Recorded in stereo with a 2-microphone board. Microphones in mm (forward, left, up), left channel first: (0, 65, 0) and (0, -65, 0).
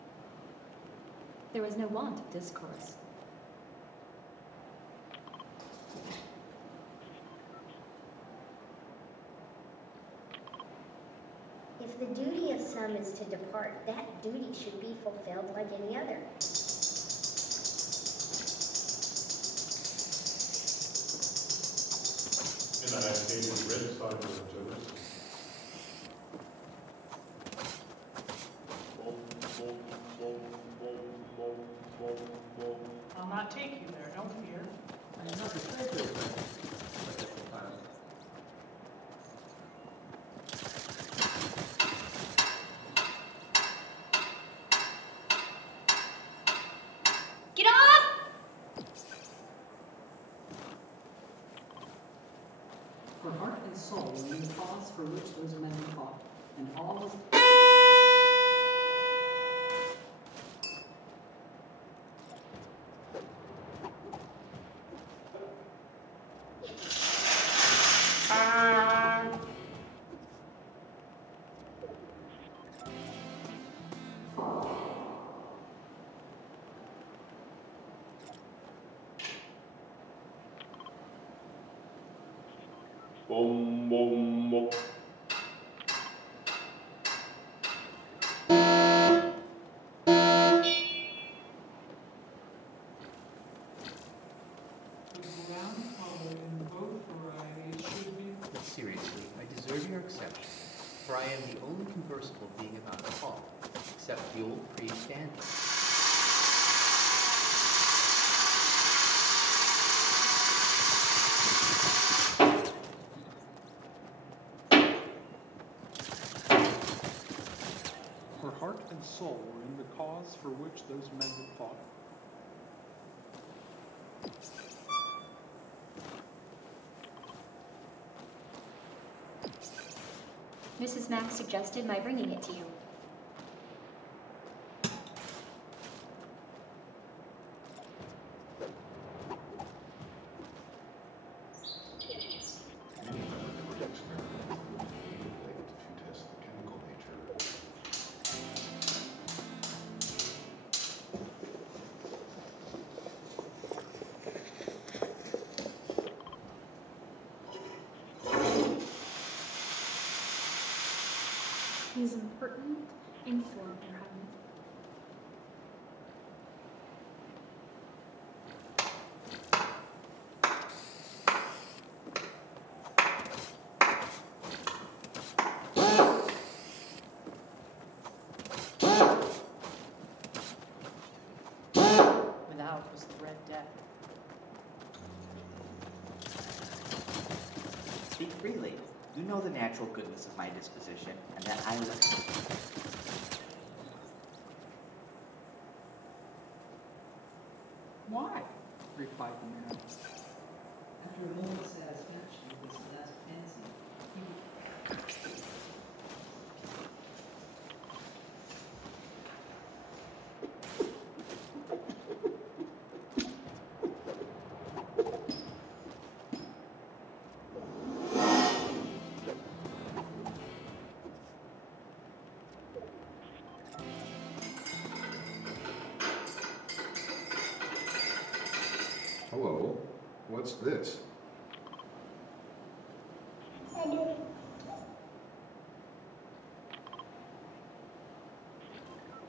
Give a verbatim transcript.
There was no want of discourse. If the duty of some is to depart, that duty should be fulfilled like any other. And I stated red side of the I'll not take you there, don't fear. I am not afraid to obey. Get off! For heart and soul were the cause for which those men fought, and all was Boom, boom, boom. The ground color in both varieties should be... But seriously, I deserve your exception, for I am the only conversable being about the hall, except the old priest Andrew. Heart and soul were in the cause for which those men had fought. Missus Mack suggested my bringing it to you. He's impertinent, insolent, Your Highness. Without was the Red Death. Speak freely. You know the natural goodness of my disposition, and that I love. Why? Replied the man. After a moment's satisfaction with this last fancy, he Hello, what's this?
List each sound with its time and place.
1.5 s a woman speaking: 20° right (ahead or behind), 0.9 m
5.6 s writing: 35° left (ahead or behind), 5.5 m
11.8 s a woman speaking: 20° left (ahead or behind), 2 m
16.4 s ticking: centre (ahead or behind), 5 m
22.8 s a man speaking: centre (ahead or behind), 4.5 m
29.0 s singing: 25° left (ahead or behind), 4 m
33.1 s a woman speaking: 5° left (ahead or behind), 3 m
35.2 s a man speaking: 30° right (ahead or behind), 2.5 m
41.2 s ticking: 55° left (ahead or behind), 1.3 m
47.6 s a shout: 40° right (ahead or behind), 1.1 m
53.2 s a man speaking: 30° left (ahead or behind), 4 m
57.3 s a violin: 25° right (ahead or behind), 0.5 m
60.6 s a bell: 35° left (ahead or behind), 1.2 m
65.3 s crumpling: 45° left (ahead or behind), 5 m
68.3 s a trumpet: 20° right (ahead or behind), 1.2 m
74.4 s an explosion: 35° left (ahead or behind), 6 m
79.2 s a camera shutter: 25° left (ahead or behind), 4 m
83.3 s singing: 10° left (ahead or behind), 1.2 m
84.7 s ticking: 45° left (ahead or behind), 5.5 m
88.5 s an alarm: 40° right (ahead or behind), 2.0 m
90.6 s a bell: 50° left (ahead or behind), 4 m
95.1 s a woman speaking: 55° left (ahead or behind), 3 m
98.5 s a man speaking: 35° right (ahead or behind), 1.2 m
105.4 s a drill: 25° right (ahead or behind), 2.5 m
112.4 s hammering: 45° left (ahead or behind), 1.2 m
118.4 s a man speaking: 10° left (ahead or behind), 0.7 m
121.2 s a bell: 50° left (ahead or behind), 4.5 m
124.9 s a violin: 40° left (ahead or behind), 2.5 m
130.8 s a woman speaking: 20° right (ahead or behind), 0.9 m
134.8 s a thud: 45° right (ahead or behind), 0.6 m
141.5 s a bird: 15° left (ahead or behind), 2.5 m
143.0 s a man speaking: 10° right (ahead or behind), 4 m
147.4 s a pop: 50° left (ahead or behind), 3.5 m
151.1 s running footsteps: 40° right (ahead or behind), 2 m; by 156.1 s 45° left (ahead or behind), 0.7 m
156.3 s a toilet flushing: 60° left (ahead or behind), 1.6 m
158.8 s keys jangling: 25° right (ahead or behind), 3.5 m
161.9 s a woman speaking: 20° right (ahead or behind), 1.0 m
168.8 s a clap: 20° right (ahead or behind), 1.4 m
175.8 s a drill: 45° left (ahead or behind), 1.0 m
182.5 s a man speaking: 30° right (ahead or behind), 0.8 m
184.7 s a microwave: 40° left (ahead or behind), 0.9 m
188.1 s a man speaking: 20° left (ahead or behind), 1.0 m
192.0 s a bell: 35° right (ahead or behind), 0.6 m
198.1 s a woman speaking: 25° left (ahead or behind), 0.7 m
201.0 s a man speaking: 65° left (ahead or behind), 5.5 m
204.5 s footsteps: 65° left (ahead or behind), 4 m; by 210.3 s 35° left (ahead or behind), 6.5 m
210.4 s a whoosh: 20° right (ahead or behind), 0.6 m
215.3 s a squeak: 25° left (ahead or behind), 2.5 m
217.5 s a zipper: 30° left (ahead or behind), 6 m
224.4 s cutlery clinking: 15° right (ahead or behind), 4 m
229.3 s a man speaking: 30° right (ahead or behind), 1.6 m
233.5 s a child speaking: 25° left (ahead or behind), 3 m